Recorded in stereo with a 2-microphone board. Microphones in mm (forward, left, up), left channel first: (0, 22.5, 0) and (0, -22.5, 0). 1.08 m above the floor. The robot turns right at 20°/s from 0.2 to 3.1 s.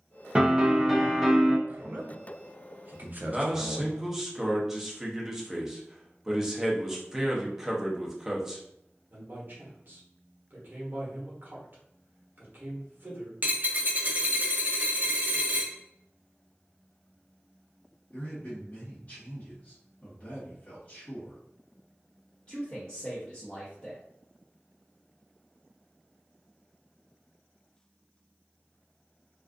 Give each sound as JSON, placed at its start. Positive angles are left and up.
{"t": 0.3, "sound": "a piano", "side_deg": -20, "distance_m": 0.6}
{"t": 1.7, "sound": "a man speaking", "side_deg": -50, "distance_m": 0.6}
{"t": 3.3, "sound": "a man speaking", "side_deg": -10, "distance_m": 0.6}
{"t": 9.1, "sound": "a man speaking", "side_deg": -50, "distance_m": 0.9}
{"t": 13.4, "sound": "a dropped coin", "side_deg": -40, "distance_m": 0.5}
{"t": 18.1, "sound": "a man speaking", "side_deg": 30, "distance_m": 1.1}
{"t": 22.5, "sound": "a man speaking", "side_deg": 20, "distance_m": 0.6}